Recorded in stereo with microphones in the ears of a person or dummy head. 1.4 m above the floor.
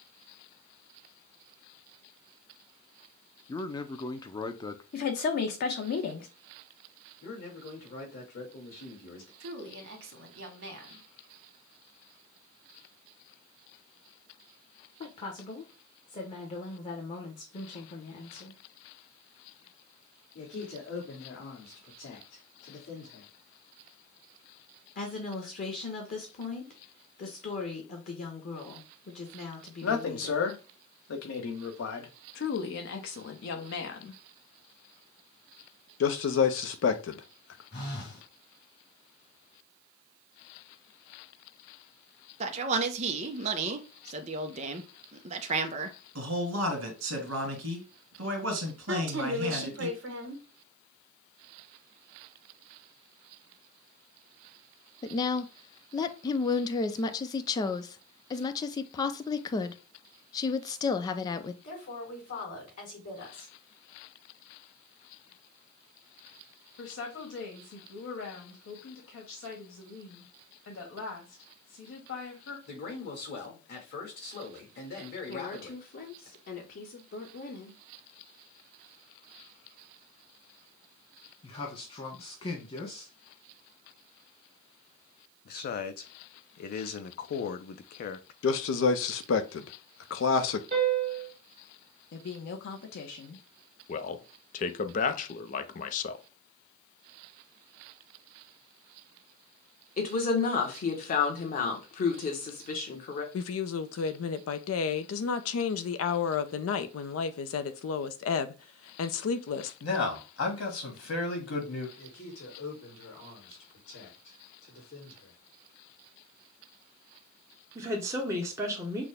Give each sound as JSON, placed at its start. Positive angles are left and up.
{"t": 3.5, "sound": "a man speaking", "side_deg": 15, "distance_m": 0.5}
{"t": 4.9, "sound": "a woman speaking", "side_deg": 50, "distance_m": 1.0}
{"t": 7.2, "sound": "a man speaking", "side_deg": 50, "distance_m": 2.0}
{"t": 9.4, "sound": "a woman speaking", "side_deg": -70, "distance_m": 1.6}
{"t": 15.0, "sound": "a woman speaking", "side_deg": 30, "distance_m": 1.0}
{"t": 20.4, "sound": "a man speaking", "side_deg": 60, "distance_m": 1.8}
{"t": 24.9, "sound": "a woman speaking", "side_deg": 40, "distance_m": 1.2}
{"t": 29.8, "sound": "a man speaking", "side_deg": 75, "distance_m": 1.2}
{"t": 32.4, "sound": "a woman speaking", "side_deg": 60, "distance_m": 1.1}
{"t": 36.0, "sound": "a man speaking", "side_deg": 60, "distance_m": 0.7}
{"t": 37.7, "sound": "a phone buzzing", "side_deg": 30, "distance_m": 2.5}
{"t": 42.4, "sound": "a man speaking", "side_deg": -30, "distance_m": 0.6}
{"t": 46.1, "sound": "a man speaking", "side_deg": -70, "distance_m": 1.9}
{"t": 48.9, "sound": "a woman speaking", "side_deg": -60, "distance_m": 1.2}
{"t": 55.0, "sound": "a woman speaking", "side_deg": 25, "distance_m": 0.6}
{"t": 61.6, "sound": "a woman speaking", "side_deg": 45, "distance_m": 3.5}
{"t": 66.8, "sound": "a woman speaking", "side_deg": 80, "distance_m": 1.8}
{"t": 72.7, "sound": "a man speaking", "side_deg": 50, "distance_m": 1.9}
{"t": 75.3, "sound": "a woman speaking", "side_deg": 70, "distance_m": 1.0}
{"t": 81.4, "sound": "a man speaking", "side_deg": 25, "distance_m": 1.5}
{"t": 85.5, "sound": "a man speaking", "side_deg": 45, "distance_m": 0.5}
{"t": 88.4, "sound": "a man speaking", "side_deg": 70, "distance_m": 0.7}
{"t": 90.7, "sound": "a piano", "side_deg": -45, "distance_m": 1.8}
{"t": 92.1, "sound": "a woman speaking", "side_deg": 60, "distance_m": 0.8}
{"t": 93.9, "sound": "a man speaking", "side_deg": 45, "distance_m": 0.6}
{"t": 100.0, "sound": "a woman speaking", "side_deg": 40, "distance_m": 1.1}
{"t": 103.3, "sound": "a woman speaking", "side_deg": 85, "distance_m": 0.6}
{"t": 109.8, "sound": "a man speaking", "side_deg": 75, "distance_m": 2.0}
{"t": 112.0, "sound": "a man speaking", "side_deg": 65, "distance_m": 2.5}
{"t": 117.8, "sound": "a woman speaking", "side_deg": -10, "distance_m": 1.1}